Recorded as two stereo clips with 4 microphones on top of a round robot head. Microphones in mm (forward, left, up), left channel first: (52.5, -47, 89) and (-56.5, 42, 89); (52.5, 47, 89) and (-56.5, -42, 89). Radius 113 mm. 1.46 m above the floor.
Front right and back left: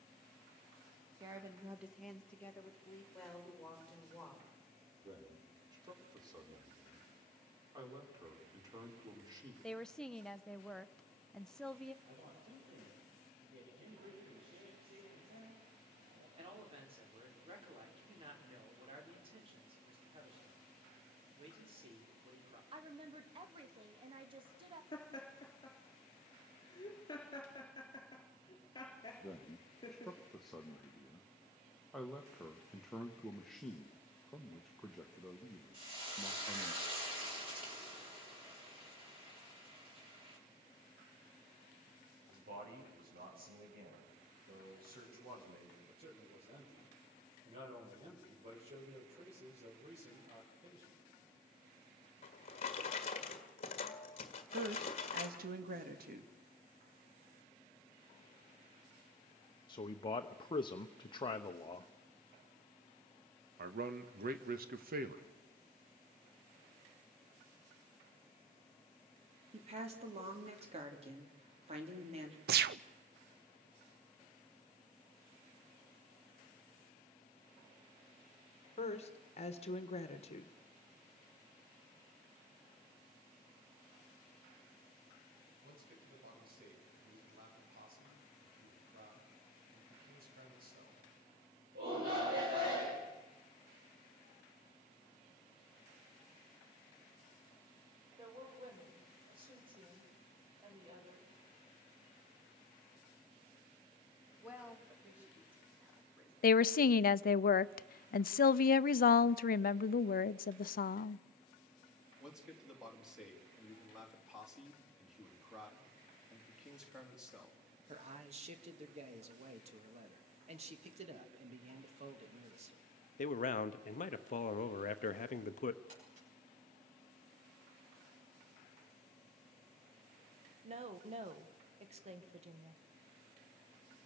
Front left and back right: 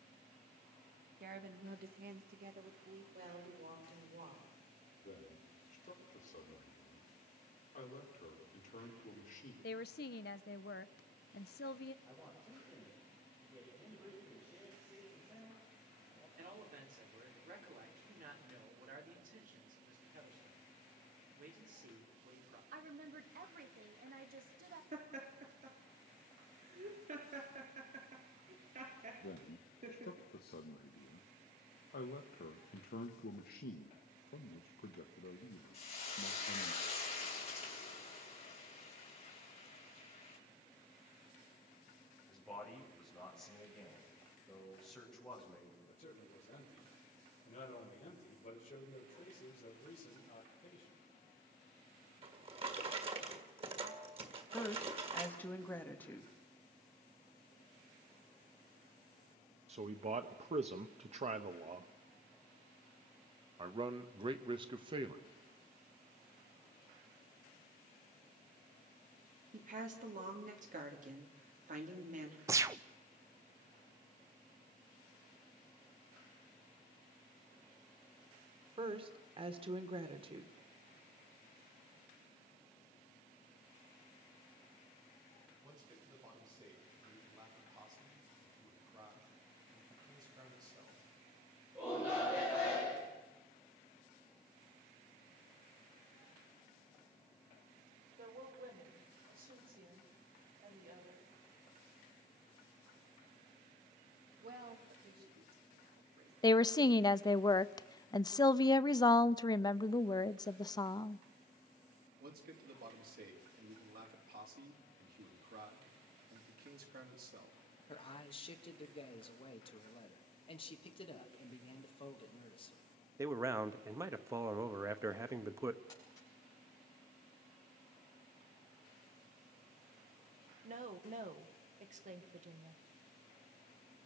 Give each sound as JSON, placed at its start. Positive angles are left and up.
{"t": 1.2, "sound": "a woman speaking", "azimuth_deg": -155, "distance_m": 2.0}
{"t": 3.1, "sound": "a woman speaking", "azimuth_deg": -125, "distance_m": 6.5}
{"t": 5.0, "sound": "a man speaking", "azimuth_deg": 75, "distance_m": 5.0}
{"t": 9.6, "sound": "a woman speaking", "azimuth_deg": 45, "distance_m": 0.6}
{"t": 12.0, "sound": "a man speaking", "azimuth_deg": 145, "distance_m": 8.5}
{"t": 16.4, "sound": "a man speaking", "azimuth_deg": -170, "distance_m": 5.5}
{"t": 22.7, "sound": "a woman speaking", "azimuth_deg": -165, "distance_m": 2.0}
{"t": 24.9, "sound": "laughter", "azimuth_deg": -105, "distance_m": 3.5}
{"t": 29.2, "sound": "a man speaking", "azimuth_deg": 50, "distance_m": 1.3}
{"t": 35.7, "sound": "frying", "azimuth_deg": 85, "distance_m": 7.5}
{"t": 42.3, "sound": "a man speaking", "azimuth_deg": 125, "distance_m": 8.0}
{"t": 45.9, "sound": "a man speaking", "azimuth_deg": 90, "distance_m": 5.0}
{"t": 52.2, "sound": "a drawer", "azimuth_deg": -90, "distance_m": 1.7}
{"t": 54.5, "sound": "a woman speaking", "azimuth_deg": 120, "distance_m": 1.9}
{"t": 59.7, "sound": "a man speaking", "azimuth_deg": -95, "distance_m": 0.9}
{"t": 63.6, "sound": "a man speaking", "azimuth_deg": 160, "distance_m": 1.4}
{"t": 69.5, "sound": "a woman speaking", "azimuth_deg": -175, "distance_m": 3.5}
{"t": 72.5, "sound": "a gunshot", "azimuth_deg": 150, "distance_m": 0.5}
{"t": 78.8, "sound": "a woman speaking", "azimuth_deg": -85, "distance_m": 1.5}
{"t": 85.6, "sound": "a man speaking", "azimuth_deg": 155, "distance_m": 7.5}
{"t": 91.8, "sound": "a shout", "azimuth_deg": 140, "distance_m": 7.0}
{"t": 98.2, "sound": "a woman speaking", "azimuth_deg": -165, "distance_m": 6.5}
{"t": 104.4, "sound": "a woman speaking", "azimuth_deg": -140, "distance_m": 4.5}
{"t": 106.4, "sound": "a woman speaking", "azimuth_deg": -25, "distance_m": 0.6}
{"t": 112.2, "sound": "a man speaking", "azimuth_deg": -135, "distance_m": 4.0}
{"t": 117.9, "sound": "a man speaking", "azimuth_deg": 95, "distance_m": 1.9}
{"t": 123.2, "sound": "a man speaking", "azimuth_deg": -70, "distance_m": 0.8}
{"t": 125.9, "sound": "crumpling", "azimuth_deg": 105, "distance_m": 8.0}
{"t": 130.6, "sound": "a woman speaking", "azimuth_deg": -175, "distance_m": 1.7}